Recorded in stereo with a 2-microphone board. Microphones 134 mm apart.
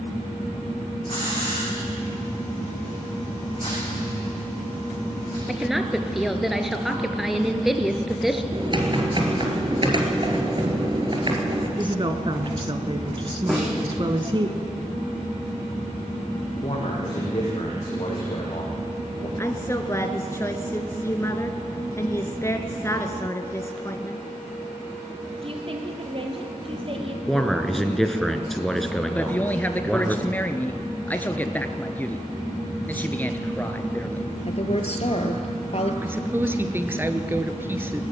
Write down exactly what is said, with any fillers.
I cannot but feel that I shall occupy an invidious position. Isabel found herself able to smile as well as he. Warmer's indifference was going on. I'm so glad this choice suits you, Mother, and he is spared the saddest sort of disappointment. Do you think we could arrange it for Tuesday evening? Warmer is indifferent to what is going but on. But if you only have the courage to marry me, I shall get back to my duty. And she began to cry bitterly. At the word starve, Polly, I suppose he thinks I would go to pieces.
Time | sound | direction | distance
1.1 | a hiss | 40° left (ahead or behind) | 8 m
5.5 | a woman speaking | centre (ahead or behind) | 2 m
8.5 | typing on a keyboard | 35° right (ahead or behind) | 3 m
11.8 | a woman speaking | 40° right (ahead or behind) | 2.0 m
13.5 | a snare drum | 10° right (ahead or behind) | 6 m
16.6 | a man speaking | 40° left (ahead or behind) | 8 m
19.4 | a woman speaking | 20° left (ahead or behind) | 1.6 m
25.4 | a woman speaking | 45° right (ahead or behind) | 4.5 m
27.3 | a man speaking | centre (ahead or behind) | 2.5 m
29.1 | a man speaking | 15° left (ahead or behind) | 1.8 m
34.5 | a woman speaking | 50° left (ahead or behind) | 2.5 m
36.0 | a woman speaking | 15° right (ahead or behind) | 1.9 m